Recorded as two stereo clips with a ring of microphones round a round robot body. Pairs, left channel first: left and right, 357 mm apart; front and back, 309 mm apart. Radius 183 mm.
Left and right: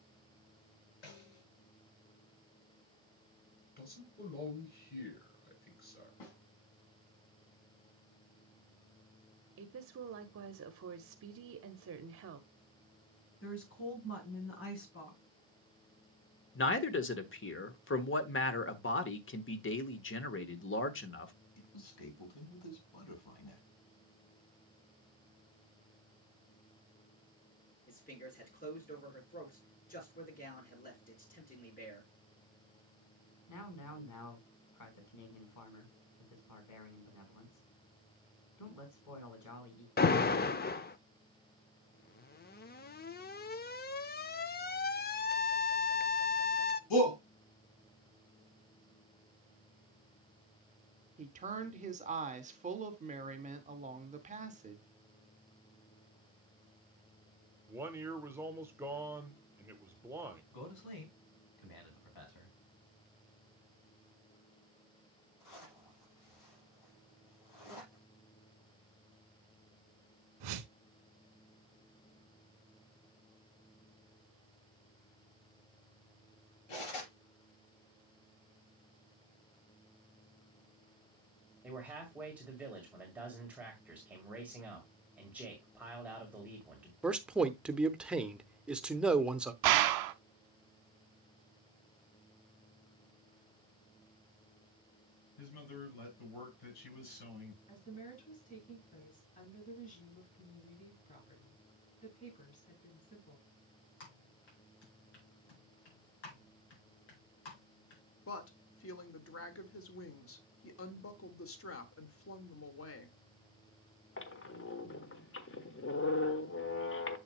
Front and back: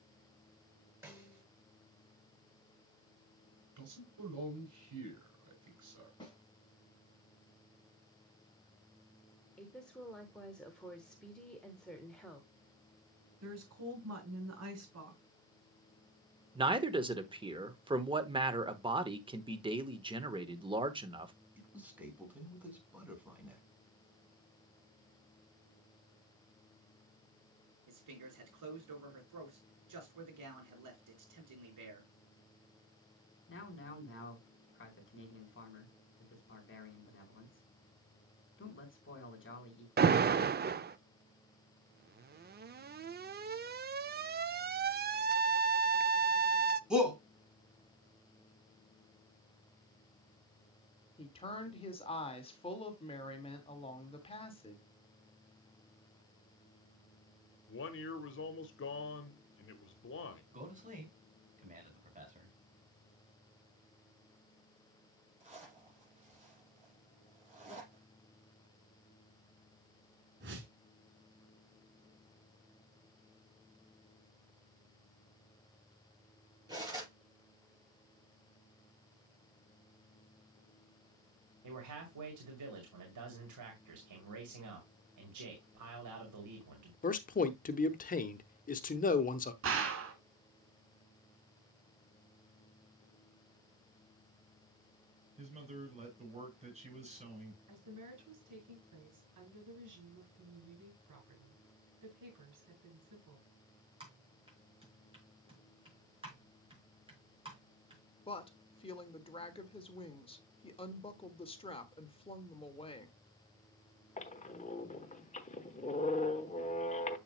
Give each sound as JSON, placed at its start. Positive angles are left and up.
{"t": 1.0, "sound": "a snare drum", "azimuth_deg": 100, "distance_m": 7.0}
{"t": 3.8, "sound": "a man speaking", "azimuth_deg": 155, "distance_m": 5.5}
{"t": 6.2, "sound": "a snare drum", "azimuth_deg": 75, "distance_m": 4.5}
{"t": 9.6, "sound": "a woman speaking", "azimuth_deg": -85, "distance_m": 1.0}
{"t": 13.4, "sound": "a woman speaking", "azimuth_deg": 145, "distance_m": 5.0}
{"t": 16.6, "sound": "a man speaking", "azimuth_deg": 115, "distance_m": 1.1}
{"t": 21.6, "sound": "a man speaking", "azimuth_deg": 95, "distance_m": 3.5}
{"t": 27.9, "sound": "a man speaking", "azimuth_deg": 160, "distance_m": 5.0}
{"t": 33.5, "sound": "a man speaking", "azimuth_deg": 50, "distance_m": 3.5}
{"t": 40.0, "sound": "an alarm", "azimuth_deg": 140, "distance_m": 0.5}
{"t": 46.9, "sound": "a shout", "azimuth_deg": 90, "distance_m": 5.5}
{"t": 51.2, "sound": "a woman speaking", "azimuth_deg": -50, "distance_m": 1.4}
{"t": 57.7, "sound": "a man speaking", "azimuth_deg": -10, "distance_m": 1.0}
{"t": 60.5, "sound": "a man speaking", "azimuth_deg": 115, "distance_m": 4.0}
{"t": 65.4, "sound": "a zipper", "azimuth_deg": 110, "distance_m": 6.0}
{"t": 70.4, "sound": "a whoosh", "azimuth_deg": -120, "distance_m": 1.0}
{"t": 76.7, "sound": "cutlery clinking", "azimuth_deg": 100, "distance_m": 5.5}
{"t": 81.6, "sound": "a man speaking", "azimuth_deg": -175, "distance_m": 2.5}
{"t": 87.0, "sound": "a man speaking", "azimuth_deg": -5, "distance_m": 0.8}
{"t": 89.6, "sound": "a gunshot", "azimuth_deg": -125, "distance_m": 0.7}
{"t": 95.4, "sound": "a man speaking", "azimuth_deg": 110, "distance_m": 6.5}
{"t": 97.7, "sound": "a woman speaking", "azimuth_deg": 160, "distance_m": 5.5}
{"t": 104.0, "sound": "typing on a keyboard", "azimuth_deg": 105, "distance_m": 5.5}
{"t": 108.3, "sound": "a woman speaking", "azimuth_deg": 65, "distance_m": 1.5}
{"t": 114.2, "sound": "a squeak", "azimuth_deg": 55, "distance_m": 1.0}